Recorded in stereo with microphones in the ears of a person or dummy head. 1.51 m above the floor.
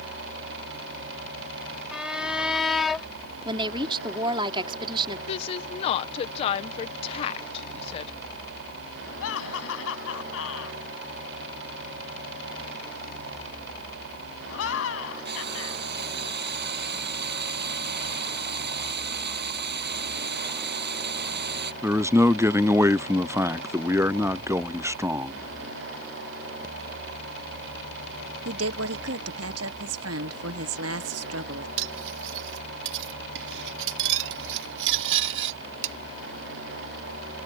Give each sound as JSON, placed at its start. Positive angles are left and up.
{"t": 1.9, "sound": "a shout", "side_deg": -5}
{"t": 3.5, "sound": "a woman speaking", "side_deg": -25}
{"t": 5.3, "sound": "a woman speaking", "side_deg": 30}
{"t": 9.2, "sound": "laughter", "side_deg": 85}
{"t": 15.2, "sound": "crushing", "side_deg": -55}
{"t": 21.8, "sound": "a man speaking", "side_deg": -10}
{"t": 28.4, "sound": "a woman speaking", "side_deg": -80}
{"t": 31.8, "sound": "cutlery clinking", "side_deg": -70}